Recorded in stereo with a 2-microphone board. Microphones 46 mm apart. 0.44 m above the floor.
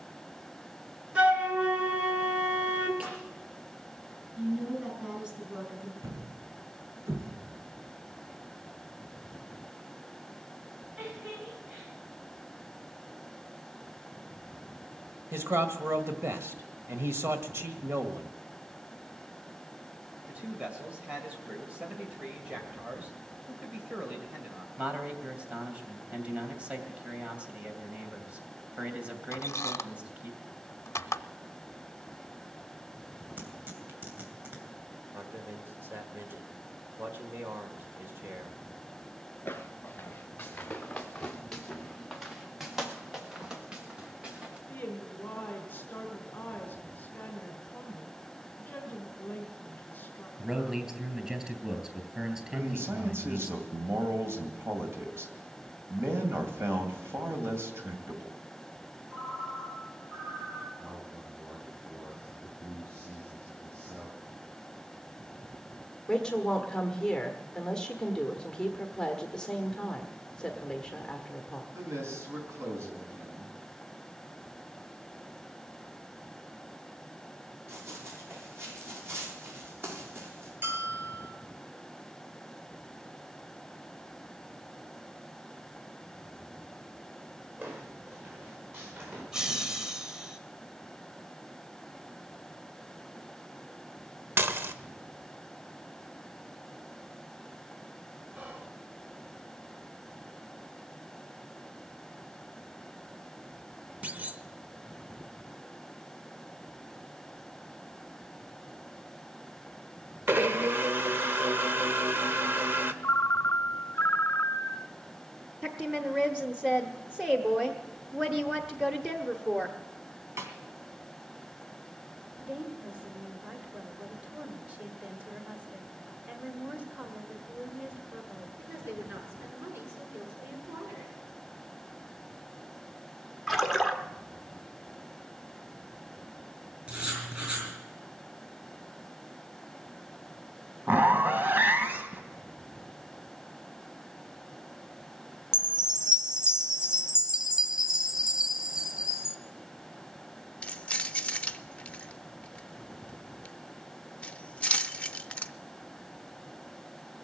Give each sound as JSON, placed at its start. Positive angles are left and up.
{"t": 1.1, "sound": "a flute", "side_deg": -25, "distance_m": 1.8}
{"t": 3.0, "sound": "a snare drum", "side_deg": -30, "distance_m": 8.5}
{"t": 4.4, "sound": "a woman speaking", "side_deg": -25, "distance_m": 4.5}
{"t": 6.0, "sound": "a thud", "side_deg": -75, "distance_m": 2.0}
{"t": 11.0, "sound": "a giggle", "side_deg": -40, "distance_m": 8.0}
{"t": 15.3, "sound": "a man speaking", "side_deg": -60, "distance_m": 1.6}
{"t": 20.3, "sound": "a man speaking", "side_deg": -25, "distance_m": 2.0}
{"t": 24.8, "sound": "a man speaking", "side_deg": -25, "distance_m": 2.5}
{"t": 29.3, "sound": "a squeak", "side_deg": 80, "distance_m": 0.5}
{"t": 33.4, "sound": "tearing paper", "side_deg": -45, "distance_m": 3.0}
{"t": 35.1, "sound": "a man speaking", "side_deg": -50, "distance_m": 2.0}
{"t": 39.5, "sound": "footsteps", "side_deg": 50, "distance_m": 2.0}
{"t": 44.7, "sound": "a woman speaking", "side_deg": 40, "distance_m": 1.8}
{"t": 50.4, "sound": "a man speaking", "side_deg": -15, "distance_m": 3.0}
{"t": 52.5, "sound": "a man speaking", "side_deg": -60, "distance_m": 2.5}
{"t": 59.1, "sound": "a ringtone", "side_deg": -50, "distance_m": 6.5}
{"t": 60.8, "sound": "a man speaking", "side_deg": -55, "distance_m": 8.0}
{"t": 66.1, "sound": "a woman speaking", "side_deg": 15, "distance_m": 1.4}
{"t": 71.7, "sound": "a man speaking", "side_deg": -70, "distance_m": 5.5}
{"t": 77.7, "sound": "running footsteps", "side_deg": -55, "distance_m": 8.5}
{"t": 80.6, "sound": "a bell", "side_deg": -45, "distance_m": 3.0}
{"t": 87.6, "sound": "footsteps", "side_deg": -45, "distance_m": 8.0}
{"t": 89.3, "sound": "laughter", "side_deg": -10, "distance_m": 2.0}
{"t": 94.4, "sound": "dishes clattering", "side_deg": -50, "distance_m": 0.9}
{"t": 98.3, "sound": "whispering", "side_deg": -35, "distance_m": 2.0}
{"t": 104.0, "sound": "a clunk", "side_deg": -30, "distance_m": 0.8}
{"t": 110.3, "sound": "a blender", "side_deg": -50, "distance_m": 0.9}
{"t": 113.0, "sound": "a ringtone", "side_deg": 55, "distance_m": 1.3}
{"t": 115.6, "sound": "a woman speaking", "side_deg": -15, "distance_m": 1.1}
{"t": 120.4, "sound": "a snare drum", "side_deg": -75, "distance_m": 2.5}
{"t": 122.4, "sound": "a woman speaking", "side_deg": -30, "distance_m": 2.0}
{"t": 128.6, "sound": "a woman speaking", "side_deg": -55, "distance_m": 6.0}
{"t": 133.5, "sound": "a splash", "side_deg": 0, "distance_m": 1.4}
{"t": 136.9, "sound": "writing", "side_deg": -30, "distance_m": 7.5}
{"t": 140.9, "sound": "a zipper", "side_deg": -40, "distance_m": 1.0}
{"t": 145.5, "sound": "a chime", "side_deg": -15, "distance_m": 0.7}
{"t": 150.6, "sound": "keys jangling", "side_deg": 25, "distance_m": 0.6}